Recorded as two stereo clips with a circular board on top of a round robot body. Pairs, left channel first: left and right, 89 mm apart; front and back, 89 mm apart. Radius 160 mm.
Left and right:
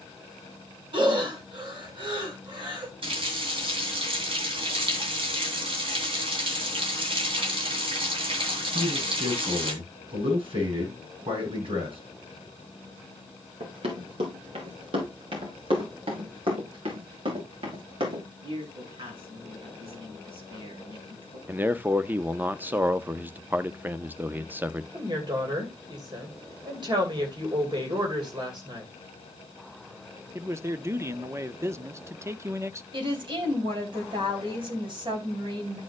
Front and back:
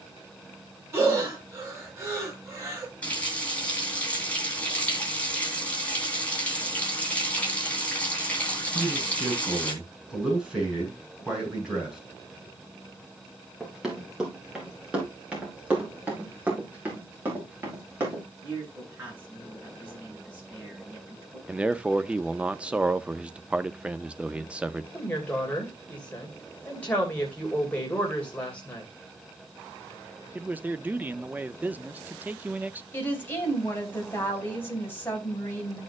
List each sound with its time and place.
0.9 s breathing: 120° right, 4.5 m
3.0 s a running tap: 75° right, 3 m
8.7 s a man speaking: 100° right, 7 m
13.6 s running footsteps: 95° right, 4.5 m; by 18.3 s 115° right, 6.5 m
18.4 s a man speaking: 115° right, 8.5 m
21.5 s a man speaking: 120° right, 0.8 m
24.9 s a woman speaking: 70° right, 2.5 m
30.4 s a man speaking: 125° right, 0.9 m
32.9 s a woman speaking: 65° right, 4 m